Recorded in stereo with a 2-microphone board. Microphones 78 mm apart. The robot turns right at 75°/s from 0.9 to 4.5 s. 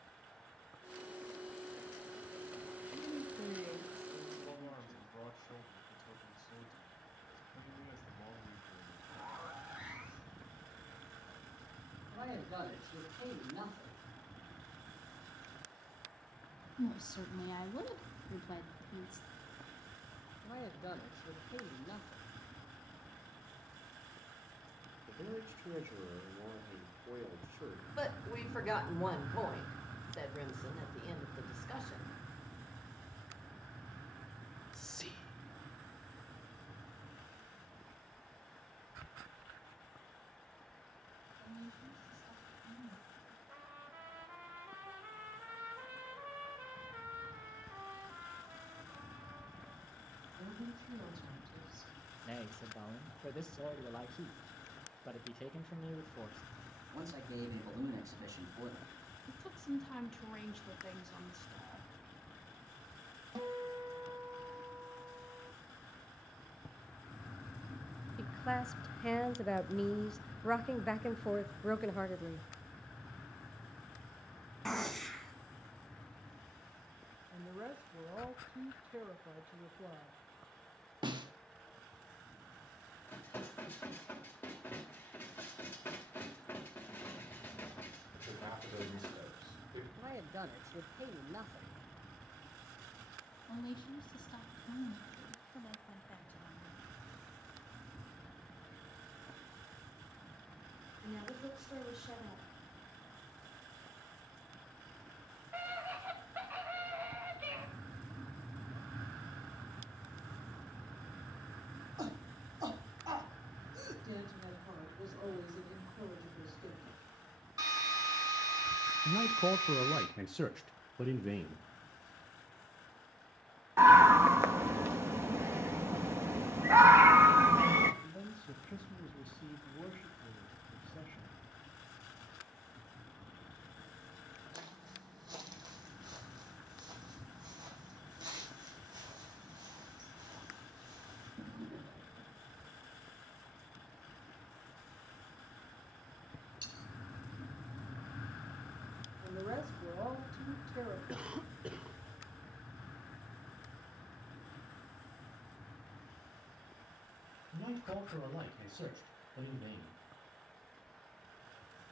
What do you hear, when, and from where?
2.9 s a woman speaking: 135° left, 1.5 m; by 5.1 s 105° right, 1.5 m
4.4 s a man speaking: 65° left (ahead or behind), 2 m; by 9.0 s 60° left (ahead or behind), 2 m
9.1 s a zipper: 20° right (ahead or behind), 3 m
12.1 s a man speaking: 65° right (ahead or behind), 8 m
16.8 s a woman speaking: 65° left (ahead or behind), 1.3 m
20.4 s a man speaking: 55° left (ahead or behind), 1.4 m
25.1 s a man speaking: 35° right (ahead or behind), 1.7 m
27.9 s a woman speaking: 10° left (ahead or behind), 3 m
34.7 s whispering: 5° left (ahead or behind), 0.5 m
41.4 s a woman speaking: 55° right (ahead or behind), 7 m
43.5 s a trumpet: 25° right (ahead or behind), 3 m
50.4 s a woman speaking: 85° right, 7.5 m
52.2 s a man speaking: 10° left (ahead or behind), 1.3 m
56.9 s a man speaking: 50° right (ahead or behind), 2.5 m
59.3 s a woman speaking: 5° left (ahead or behind), 1.7 m
63.4 s a guitar: 65° right (ahead or behind), 1.6 m
68.2 s a woman speaking: 10° left (ahead or behind), 0.7 m
74.7 s a gunshot: 5° left (ahead or behind), 1.5 m
77.3 s a woman speaking: 20° right (ahead or behind), 1.1 m
81.0 s a snare drum: 80° right, 1.1 m
83.1 s dishes clattering: 25° left (ahead or behind), 3 m
88.1 s a man speaking: 75° right (ahead or behind), 5 m
90.0 s a man speaking: 40° right (ahead or behind), 0.7 m
93.5 s a woman speaking: 75° left (ahead or behind), 2 m
95.5 s a woman speaking: 20° left (ahead or behind), 1.6 m
101.0 s a woman speaking: 10° right (ahead or behind), 3.5 m
105.5 s a scream: 30° right (ahead or behind), 1.5 m
112.0 s a shout: 60° right (ahead or behind), 2.5 m
114.0 s a woman speaking: 70° right (ahead or behind), 9 m
117.6 s a drill: 55° right (ahead or behind), 3 m
119.0 s a man speaking: 5° right (ahead or behind), 0.7 m
123.8 s a scream: 35° right (ahead or behind), 1.4 m
128.0 s a man speaking: 25° left (ahead or behind), 1.8 m
134.5 s footsteps: 65° right (ahead or behind), 2.5 m
141.4 s a drawer: 80° right, 1.3 m
146.6 s a dropped coin: 85° right, 9.5 m
149.2 s a woman speaking: 60° right (ahead or behind), 3 m
151.1 s a cough: 15° right (ahead or behind), 0.7 m
157.5 s a man speaking: 75° right (ahead or behind), 6.5 m